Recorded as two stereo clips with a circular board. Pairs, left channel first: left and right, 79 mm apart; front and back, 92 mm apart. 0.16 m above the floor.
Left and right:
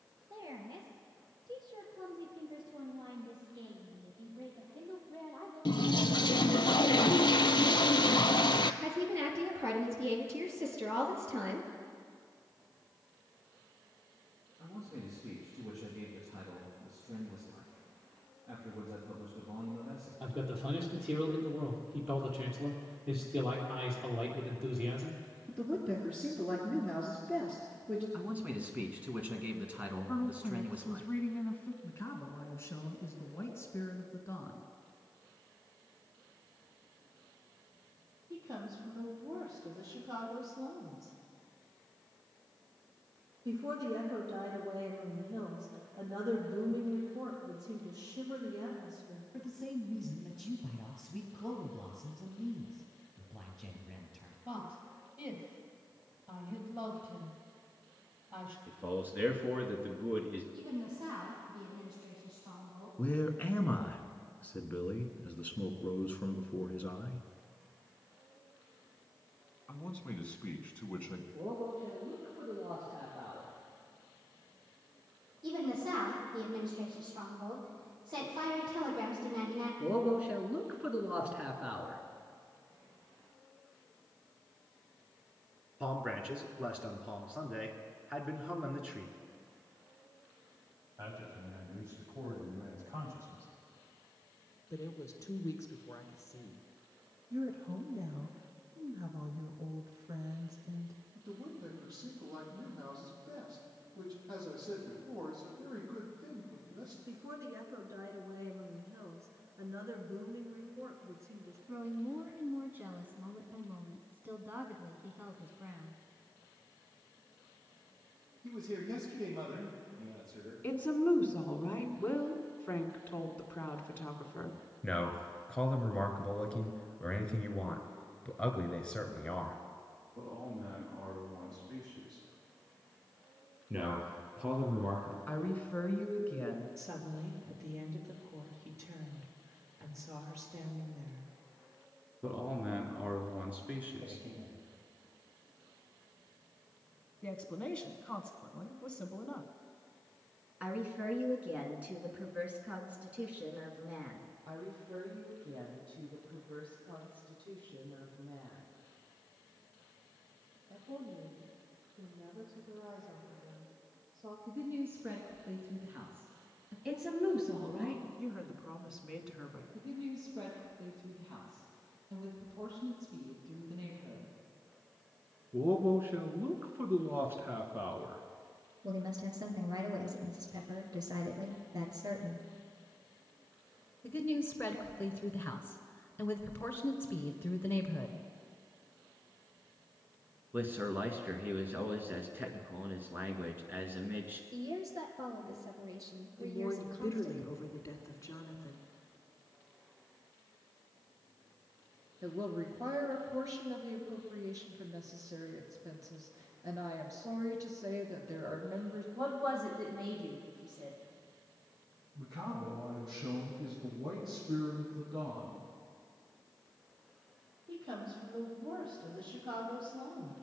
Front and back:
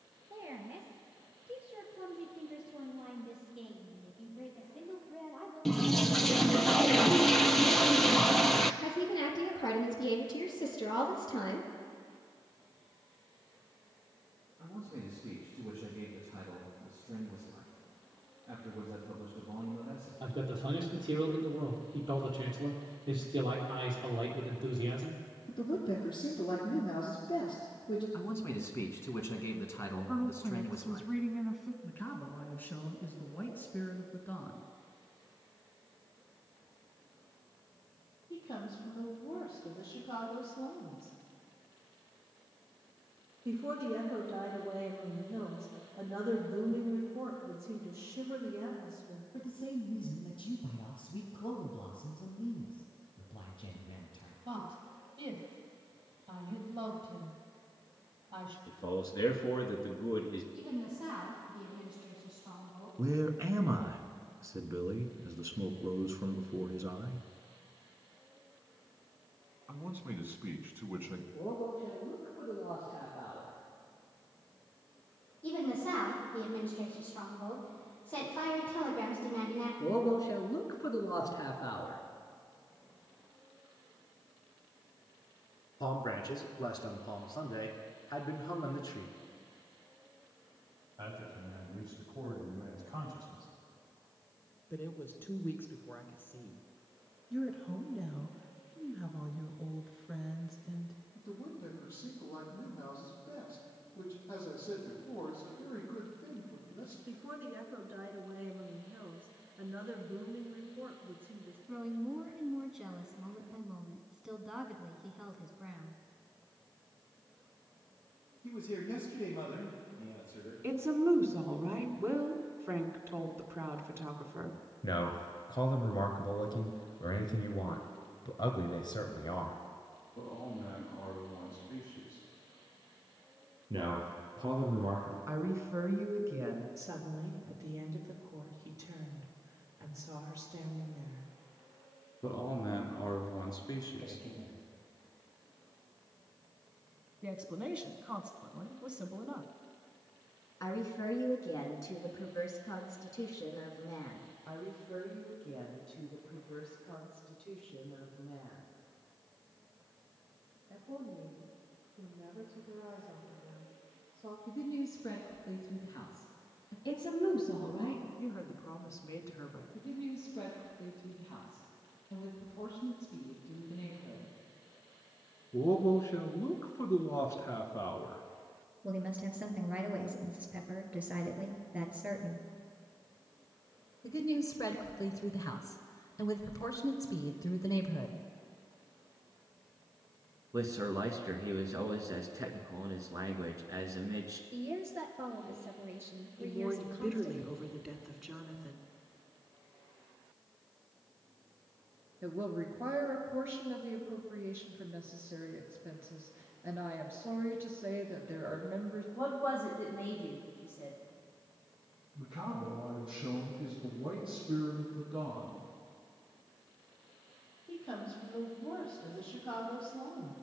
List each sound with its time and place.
0.3 s a woman speaking: 125° right, 2.5 m; by 6.7 s 85° right, 5 m
5.7 s a toilet flushing: 85° left, 0.6 m
8.8 s a woman speaking: 40° right, 3 m
14.6 s a man speaking: 130° right, 3.5 m
20.2 s a man speaking: 145° right, 3 m
25.5 s a man speaking: 25° right, 2.5 m
28.1 s a man speaking: 35° right, 1.8 m
30.1 s a woman speaking: 95° left, 1.3 m
31.8 s a man speaking: 55° left, 2.0 m
38.3 s a woman speaking: 45° right, 5 m
43.5 s a woman speaking: 120° right, 5 m
49.3 s a man speaking: 10° right, 2.5 m
54.5 s a woman speaking: 150° right, 3.5 m
58.7 s a man speaking: 30° right, 2 m
60.5 s a woman speaking: 100° right, 7.5 m
63.0 s a man speaking: 150° left, 1.3 m
69.7 s a man speaking: 140° left, 1.3 m
71.3 s a man speaking: 55° right, 5 m
75.4 s a woman speaking: 75° right, 6 m
79.8 s a man speaking: 20° right, 2 m
85.8 s a man speaking: 15° right, 2 m
91.0 s a man speaking: 135° right, 6.5 m
94.7 s a woman speaking: 60° left, 1.5 m
97.3 s a woman speaking: 95° right, 2.5 m
101.2 s a man speaking: 55° right, 6.5 m
107.1 s a woman speaking: 120° right, 2 m
111.7 s a woman speaking: 105° right, 1.4 m
118.4 s a man speaking: 60° right, 5 m
120.6 s a woman speaking: 140° left, 1.7 m
124.8 s a man speaking: 15° left, 1.8 m
130.2 s a man speaking: 55° right, 7 m
133.7 s a man speaking: 160° right, 3 m
135.3 s a woman speaking: 150° left, 1.9 m
136.8 s a woman speaking: 135° right, 3 m
142.2 s a man speaking: 25° right, 2.5 m
144.0 s a man speaking: 80° right, 5 m
147.2 s a woman speaking: 135° left, 1.0 m
150.6 s a woman speaking: 30° right, 2 m
154.4 s a woman speaking: 80° right, 4.5 m
160.7 s a woman speaking: 120° right, 4 m
164.5 s a woman speaking: 35° right, 2.5 m
166.8 s a woman speaking: 15° right, 3 m
168.2 s a woman speaking: 15° right, 1.8 m
169.7 s a woman speaking: 55° right, 4 m
175.5 s a man speaking: 40° right, 1.8 m
178.8 s a woman speaking: 110° right, 2.5 m
184.0 s a woman speaking: 30° left, 1.6 m
190.5 s a man speaking: 145° right, 1.8 m
194.5 s a woman speaking: 120° right, 2 m
196.4 s a woman speaking: 95° left, 1.9 m
202.2 s a woman speaking: 120° right, 2.5 m
209.2 s a woman speaking: 65° right, 5.5 m
212.2 s a man speaking: 100° right, 5.5 m
217.7 s a woman speaking: 80° right, 5.5 m